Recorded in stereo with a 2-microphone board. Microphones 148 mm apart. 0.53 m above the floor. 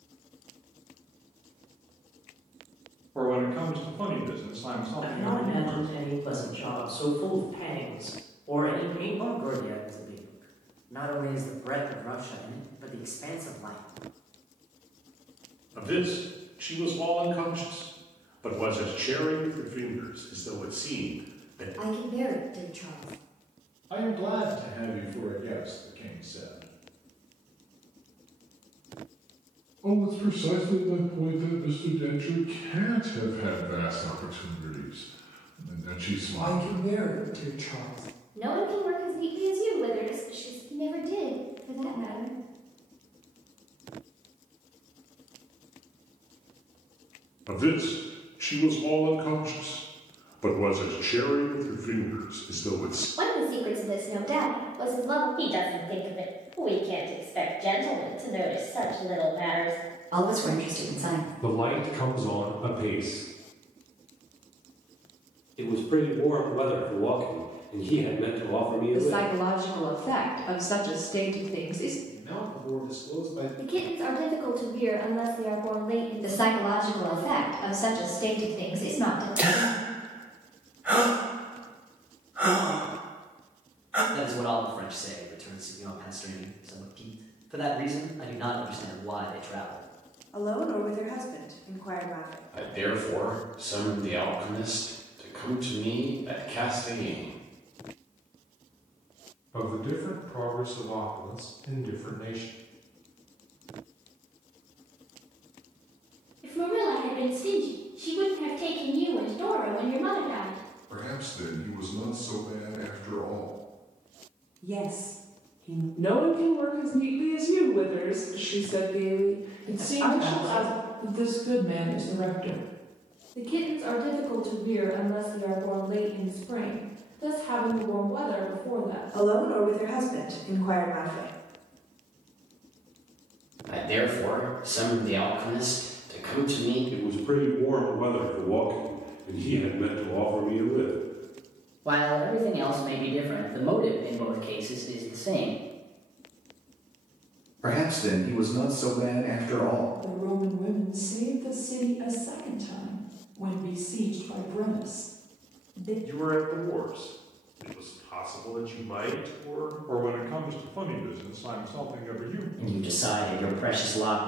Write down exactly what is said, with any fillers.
For when it comes to funny business, I'm something I've not imagined any pleasant job so full of pangs, or any paint more gorgeous as a big book. Not only is the breadth of roughshod, but the expanse of life. Of this, she was all unconscious, but was as chary with her fingers as though it seemed that... I can bear it, dear Charles. I am glad to have you for a guest, the king said. Oh, it's precisely my point that Mister Dentry can't have had vast opportunities. And then she smiled. I can bear it, dear Charles. No one can work as neatly as you, Withers. She never did, for that matter. Of this, she was all unconscious, but was as chary with her fingers as though it's... One of the secrets of this, no doubt, was his love. He doesn't think of it. We can't expect gentlemen to notice such little matters. All of us were interested in science. The light comes on apace. It was pretty warm weather for walking, and he had meant to offer me a The lift. Psychological effect of such a state of things is not more disclosed by... The kittens are difficult to rear unless they are born late in the... The psychological effect of such a state of things is not difficult. That is what all the French say, returned Scipion Pastrini, somewhat piqued. For that reason, I do not understand why they travel. Alone or with her husband? Inquired Raffet. I therefore summoned the alchemist to come to me at Castellane. Of the different progress of opulence in different nations. If Marilla had been stingy, she wouldn't have taken you and Dora when your mother died. Perhaps then he was not so bad after all. Yes. No one can work as neatly as you, Withers, she said gaily. It seems that this good man is the rector. The kittens are difficult to rear unless they are born late in the spring, thus having the warm weather before that. Alone or with her husband? Inquired Raffet. I therefore summoned the alchemist to come to me. It was pretty warm weather for walking, and he had meant to offer me a lift. While everything else may be different, the motive in both cases is the same. Perhaps then he was not so bad after all. The Roman women saved the city a second time when besieged by Brennus. They... You were at the wars. It was possible that you might, or, or when it comes to funny business, I'm something over you. And you decided your precious lot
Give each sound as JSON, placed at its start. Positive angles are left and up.
{"t": 3.1, "sound": "a man speaking", "side_deg": -5, "distance_m": 0.9}
{"t": 5.0, "sound": "a woman speaking", "side_deg": 40, "distance_m": 1.4}
{"t": 9.2, "sound": "a man speaking", "side_deg": 20, "distance_m": 0.8}
{"t": 15.8, "sound": "a man speaking", "side_deg": -10, "distance_m": 1.1}
{"t": 21.8, "sound": "a woman speaking", "side_deg": 0, "distance_m": 1.5}
{"t": 23.9, "sound": "a man speaking", "side_deg": -45, "distance_m": 1.0}
{"t": 29.8, "sound": "a man speaking", "side_deg": -35, "distance_m": 1.8}
{"t": 36.4, "sound": "a woman speaking", "side_deg": 35, "distance_m": 1.0}
{"t": 38.4, "sound": "a woman speaking", "side_deg": -10, "distance_m": 1.3}
{"t": 40.7, "sound": "a woman speaking", "side_deg": -15, "distance_m": 1.0}
{"t": 47.5, "sound": "a man speaking", "side_deg": 20, "distance_m": 0.7}
{"t": 53.2, "sound": "a woman speaking", "side_deg": -30, "distance_m": 0.9}
{"t": 55.4, "sound": "a woman speaking", "side_deg": 0, "distance_m": 1.4}
{"t": 60.1, "sound": "a woman speaking", "side_deg": -60, "distance_m": 1.4}
{"t": 61.4, "sound": "a man speaking", "side_deg": 30, "distance_m": 1.1}
{"t": 65.6, "sound": "a man speaking", "side_deg": 40, "distance_m": 0.8}
{"t": 68.9, "sound": "a woman speaking", "side_deg": 20, "distance_m": 0.8}
{"t": 72.1, "sound": "a man speaking", "side_deg": 25, "distance_m": 1.4}
{"t": 73.6, "sound": "a woman speaking", "side_deg": -10, "distance_m": 1.3}
{"t": 76.2, "sound": "a woman speaking", "side_deg": 20, "distance_m": 1.2}
{"t": 79.4, "sound": "a gasp", "side_deg": -10, "distance_m": 0.7}
{"t": 84.1, "sound": "a man speaking", "side_deg": -5, "distance_m": 1.1}
{"t": 90.3, "sound": "a woman speaking", "side_deg": 20, "distance_m": 0.8}
{"t": 92.5, "sound": "a man speaking", "side_deg": 0, "distance_m": 1.6}
{"t": 99.5, "sound": "a man speaking", "side_deg": 15, "distance_m": 1.5}
{"t": 106.4, "sound": "a woman speaking", "side_deg": -5, "distance_m": 1.2}
{"t": 110.9, "sound": "a man speaking", "side_deg": -55, "distance_m": 2.0}
{"t": 114.6, "sound": "a woman speaking", "side_deg": -15, "distance_m": 0.7}
{"t": 116.0, "sound": "a woman speaking", "side_deg": 40, "distance_m": 1.5}
{"t": 119.7, "sound": "a woman speaking", "side_deg": -45, "distance_m": 1.3}
{"t": 123.3, "sound": "a woman speaking", "side_deg": 30, "distance_m": 1.8}
{"t": 129.1, "sound": "a woman speaking", "side_deg": 30, "distance_m": 1.1}
{"t": 133.7, "sound": "a man speaking", "side_deg": -25, "distance_m": 1.8}
{"t": 136.9, "sound": "a man speaking", "side_deg": 25, "distance_m": 0.9}
{"t": 141.8, "sound": "a man speaking", "side_deg": -20, "distance_m": 0.9}
{"t": 147.6, "sound": "a man speaking", "side_deg": 25, "distance_m": 1.2}
{"t": 150.0, "sound": "a woman speaking", "side_deg": -25, "distance_m": 1.6}
{"t": 156.0, "sound": "a man speaking", "side_deg": 10, "distance_m": 1.1}
{"t": 159.9, "sound": "a man speaking", "side_deg": -25, "distance_m": 0.7}
{"t": 162.6, "sound": "a man speaking", "side_deg": 30, "distance_m": 1.2}